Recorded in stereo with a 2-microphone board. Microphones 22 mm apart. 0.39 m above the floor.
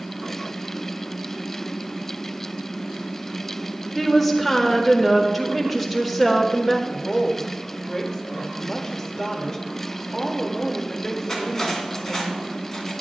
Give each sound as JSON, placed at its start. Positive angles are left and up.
{"t": 4.0, "sound": "a woman speaking", "side_deg": 0, "distance_m": 0.9}
{"t": 6.9, "sound": "a woman speaking", "side_deg": 5, "distance_m": 1.1}
{"t": 11.3, "sound": "cutlery clinking", "side_deg": 10, "distance_m": 2.5}